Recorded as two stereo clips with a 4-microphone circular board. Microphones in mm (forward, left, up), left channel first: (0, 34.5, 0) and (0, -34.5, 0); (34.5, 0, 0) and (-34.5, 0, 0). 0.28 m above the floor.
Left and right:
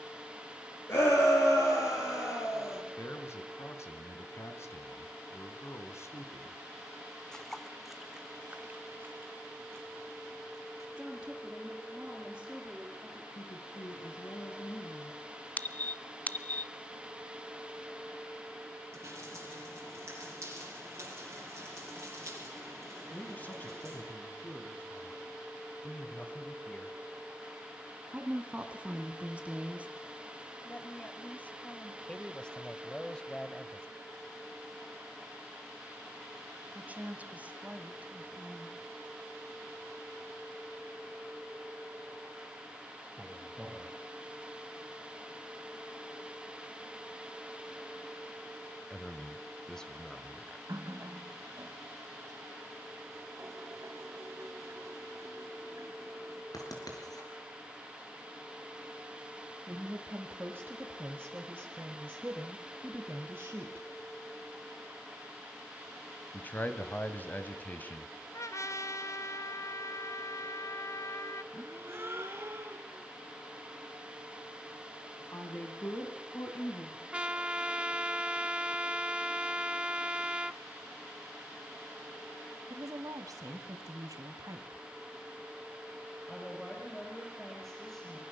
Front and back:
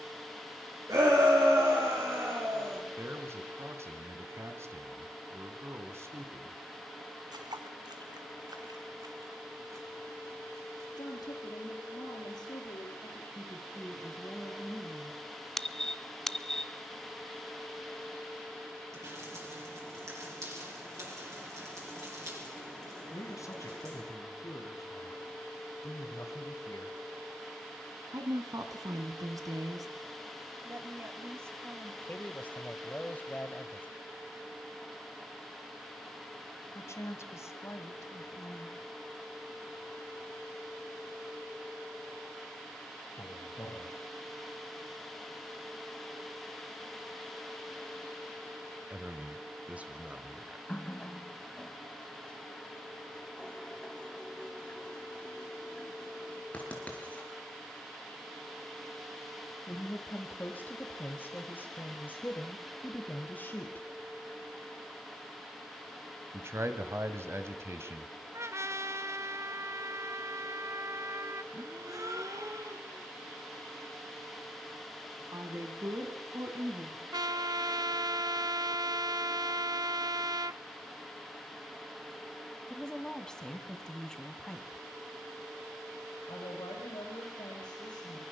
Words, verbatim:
Bear was crouching near the cat stand where a girl was sleeping. John took it and looked long and soberly up at it. He could see it as well as anyone. There isn't such a thing as being cured, Tom. We have nothing to fear. I've no fault to find with those days. Let me at least try. Kitty was to make Rose red again. The chance was slight, if any. I will borrow. Evidently, this was not near. When he had come close to the place where his friend was hidden, he began to shoot. He tried to hide his agitation. Are they good or evil? It was a large safe with the usual pipe. I will write a letter of thanks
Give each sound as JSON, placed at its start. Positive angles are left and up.
{"t": 0.9, "sound": "a shout", "azimuth_deg": 145, "distance_m": 8.5}
{"t": 3.0, "sound": "a man speaking", "azimuth_deg": 135, "distance_m": 2.5}
{"t": 7.3, "sound": "footsteps", "azimuth_deg": 170, "distance_m": 1.4}
{"t": 11.0, "sound": "a woman speaking", "azimuth_deg": -5, "distance_m": 5.0}
{"t": 13.3, "sound": "a woman speaking", "azimuth_deg": 70, "distance_m": 3.5}
{"t": 15.6, "sound": "a squeak", "azimuth_deg": 75, "distance_m": 0.5}
{"t": 18.9, "sound": "dripping", "azimuth_deg": -135, "distance_m": 8.0}
{"t": 23.1, "sound": "a man speaking", "azimuth_deg": 30, "distance_m": 3.0}
{"t": 28.1, "sound": "a woman speaking", "azimuth_deg": -155, "distance_m": 2.5}
{"t": 30.6, "sound": "a woman speaking", "azimuth_deg": 145, "distance_m": 2.0}
{"t": 32.0, "sound": "a man speaking", "azimuth_deg": 30, "distance_m": 1.0}
{"t": 36.8, "sound": "a woman speaking", "azimuth_deg": -25, "distance_m": 1.8}
{"t": 43.1, "sound": "a man speaking", "azimuth_deg": -5, "distance_m": 3.5}
{"t": 48.9, "sound": "a man speaking", "azimuth_deg": 155, "distance_m": 1.0}
{"t": 50.7, "sound": "a running tap", "azimuth_deg": -70, "distance_m": 1.1}
{"t": 56.5, "sound": "writing", "azimuth_deg": 70, "distance_m": 4.5}
{"t": 59.7, "sound": "a woman speaking", "azimuth_deg": -50, "distance_m": 1.7}
{"t": 66.3, "sound": "a man speaking", "azimuth_deg": 145, "distance_m": 1.7}
{"t": 68.3, "sound": "a trumpet", "azimuth_deg": 135, "distance_m": 1.1}
{"t": 71.5, "sound": "a gasp", "azimuth_deg": -145, "distance_m": 2.0}
{"t": 75.3, "sound": "a woman speaking", "azimuth_deg": 145, "distance_m": 2.5}
{"t": 77.1, "sound": "a trumpet", "azimuth_deg": -160, "distance_m": 0.5}
{"t": 82.7, "sound": "a woman speaking", "azimuth_deg": -80, "distance_m": 2.0}
{"t": 86.3, "sound": "a woman speaking", "azimuth_deg": 10, "distance_m": 8.0}